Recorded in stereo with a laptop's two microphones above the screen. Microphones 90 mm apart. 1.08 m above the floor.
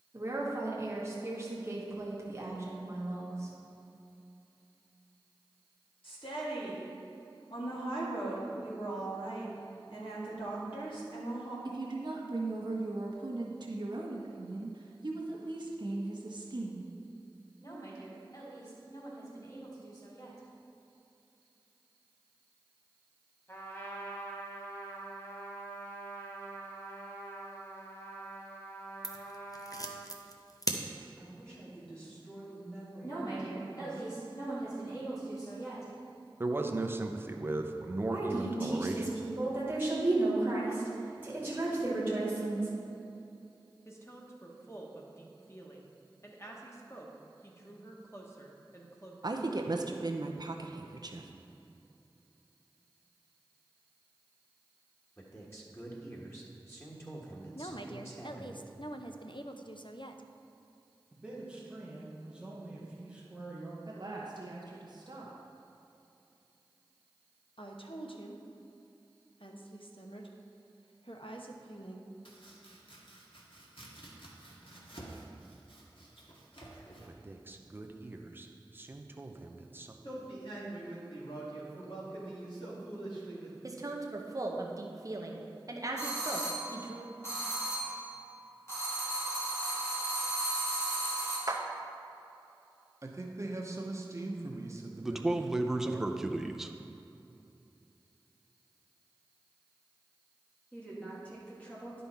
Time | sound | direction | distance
0.1 | a woman speaking | 30° right (ahead or behind) | 1.4 m
6.0 | a woman speaking | 75° left (ahead or behind) | 2 m
11.7 | a woman speaking | 55° right (ahead or behind) | 1.5 m
17.6 | a woman speaking | 50° left (ahead or behind) | 3 m
23.5 | a trumpet | 25° left (ahead or behind) | 1.1 m
29.0 | scissors | 45° left (ahead or behind) | 0.5 m
31.1 | a woman speaking | 10° left (ahead or behind) | 2.5 m
33.0 | a woman speaking | 40° left (ahead or behind) | 2.0 m
36.4 | a man speaking | 25° right (ahead or behind) | 0.6 m
38.1 | a woman speaking | 20° right (ahead or behind) | 2 m
43.9 | a woman speaking | 30° left (ahead or behind) | 1.3 m
49.2 | a woman speaking | 50° right (ahead or behind) | 0.7 m
55.2 | a man speaking | 30° left (ahead or behind) | 1.4 m
57.5 | a woman speaking | 60° left (ahead or behind) | 0.6 m
61.1 | a man speaking | 10° right (ahead or behind) | 1.1 m
63.9 | a woman speaking | 50° right (ahead or behind) | 0.9 m
67.6 | a woman speaking | 75° left (ahead or behind) | 0.9 m
72.2 | chopping | 75° left (ahead or behind) | 1.3 m
77.1 | a man speaking | 25° right (ahead or behind) | 0.5 m
80.0 | a man speaking | 65° left (ahead or behind) | 2.5 m
83.6 | a woman speaking | 40° right (ahead or behind) | 0.7 m
86.0 | a doorbell | 30° left (ahead or behind) | 2 m
91.5 | a clap | 40° right (ahead or behind) | 0.6 m
93.0 | a man speaking | 35° right (ahead or behind) | 1.0 m
95.0 | a man speaking | 5° right (ahead or behind) | 0.5 m
100.7 | a woman speaking | 15° left (ahead or behind) | 1.8 m